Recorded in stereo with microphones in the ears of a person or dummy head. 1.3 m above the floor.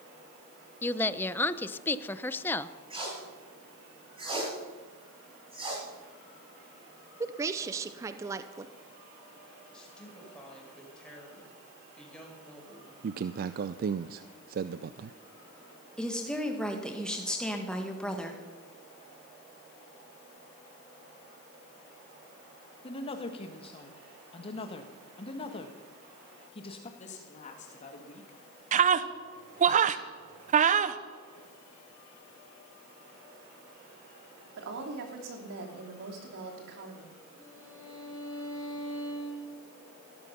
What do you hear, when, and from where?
0.8 s a woman speaking: 10° left (ahead or behind), 0.7 m
2.9 s tape being pulled: 30° right (ahead or behind), 5 m
7.2 s a woman speaking: 15° right (ahead or behind), 0.7 m
9.7 s a woman speaking: 5° left (ahead or behind), 6 m
13.0 s a man speaking: 50° right (ahead or behind), 0.5 m
16.0 s a woman speaking: 5° left (ahead or behind), 1.7 m
22.8 s a woman speaking: 30° left (ahead or behind), 1.6 m
27.0 s a woman speaking: 40° left (ahead or behind), 2 m
28.7 s a scream: 35° right (ahead or behind), 0.7 m
34.6 s a woman speaking: 60° right (ahead or behind), 3 m
37.4 s a violin: 15° left (ahead or behind), 4.5 m